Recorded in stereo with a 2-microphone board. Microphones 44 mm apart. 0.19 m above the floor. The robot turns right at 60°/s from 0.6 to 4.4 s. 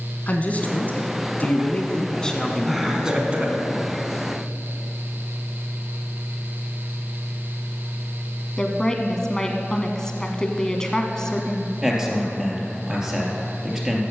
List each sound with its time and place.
0.3 s a man speaking: 55° left, 1.5 m; by 3.6 s 120° right, 1.5 m
2.6 s laughter: straight behind, 2.0 m; by 4.3 s 80° right, 2.0 m
8.6 s a woman speaking: 15° left (ahead or behind), 1.4 m
11.8 s a man speaking: 15° right (ahead or behind), 3.5 m